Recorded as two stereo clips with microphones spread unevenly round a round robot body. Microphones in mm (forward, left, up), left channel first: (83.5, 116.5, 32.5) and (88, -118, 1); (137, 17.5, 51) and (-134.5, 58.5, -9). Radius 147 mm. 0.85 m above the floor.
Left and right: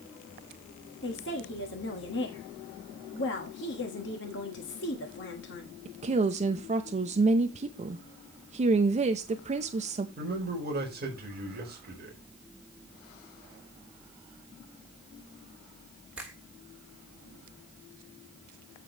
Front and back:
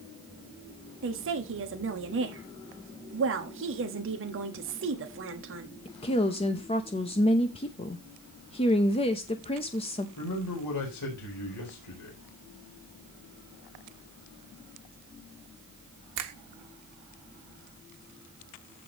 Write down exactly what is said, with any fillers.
They say he is a millionaire. Well, he isn't even going to see the Flanton. It kills and throttles many people. Hearing this, the prince was some... Remember what I said to you yesterday.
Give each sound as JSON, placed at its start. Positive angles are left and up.
{"t": 1.0, "sound": "a woman speaking", "azimuth_deg": 140, "distance_m": 1.4}
{"t": 5.8, "sound": "a woman speaking", "azimuth_deg": -85, "distance_m": 0.8}
{"t": 10.2, "sound": "a man speaking", "azimuth_deg": -45, "distance_m": 4.5}
{"t": 16.2, "sound": "a finger snap", "azimuth_deg": -175, "distance_m": 1.5}